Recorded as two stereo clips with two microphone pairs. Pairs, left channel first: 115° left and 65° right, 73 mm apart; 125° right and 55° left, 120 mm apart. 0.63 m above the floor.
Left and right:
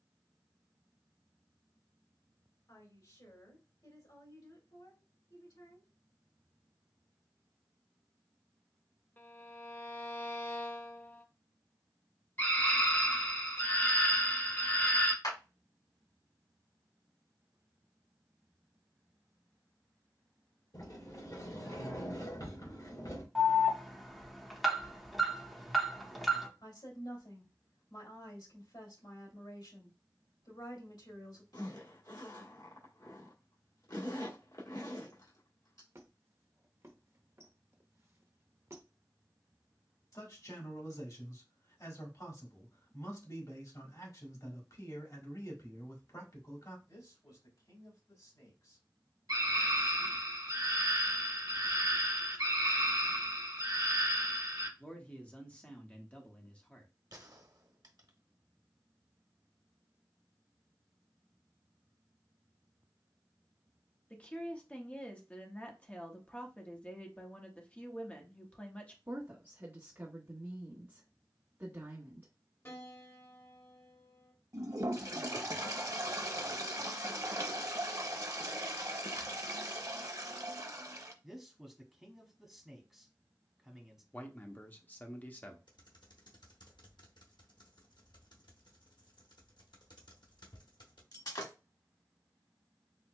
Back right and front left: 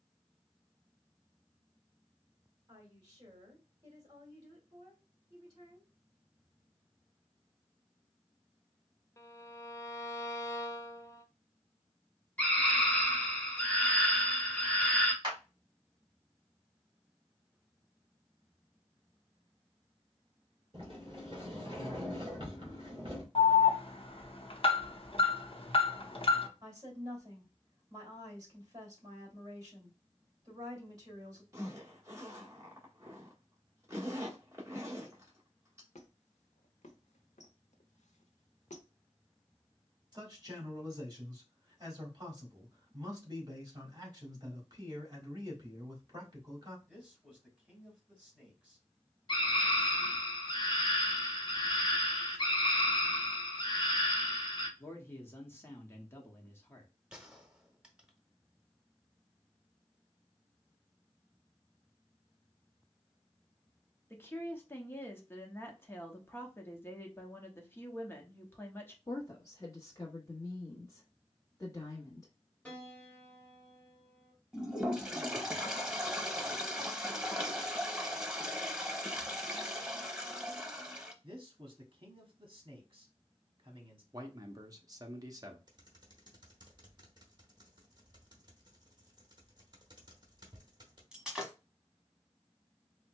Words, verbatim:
Are you sure it is all you do it for? He returned. I said nothing. My eyes confessed my admiration. The writing materials... Such generalizations as are possible must be based on actions that appear and reappear with practical con- This was the king of the snakes. Lord, he is unsound and double in his heart. The curious thing is that in that tale the prophet is aided by one of the few women who play much... Porthos had discovered the means, the diamond. This was the king of the snakes, coming in... White members, seventy-seven.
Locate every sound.
2.7 s a woman speaking: 105° left, 2 m
9.2 s a violin: 170° left, 0.5 m
12.4 s a scream: 155° left, 1.5 m
15.2 s a clap: 100° left, 2.5 m
20.7 s a sliding door: 95° left, 2.5 m
23.4 s an alarm: 160° right, 0.8 m
26.6 s a woman speaking: 105° left, 2.5 m
31.5 s a zipper: 110° left, 1.4 m
36.0 s a squeak: 115° right, 0.8 m
40.1 s a man speaking: 100° left, 1.8 m
46.9 s a man speaking: 130° left, 2.5 m
49.3 s a scream: 90° right, 1.1 m
54.8 s a man speaking: 170° left, 1.1 m
57.1 s a gunshot: 30° right, 0.8 m
64.1 s a woman speaking: 170° left, 0.9 m
69.0 s a woman speaking: 105° right, 1.2 m
72.7 s a piano: 155° left, 1.3 m
74.5 s a toilet flushing: 30° right, 0.8 m
81.2 s a man speaking: 25° left, 0.9 m
84.1 s a man speaking: 80° left, 0.7 m
85.7 s typing on a keyboard: 105° left, 0.9 m
91.1 s breaking glass: 135° left, 1.4 m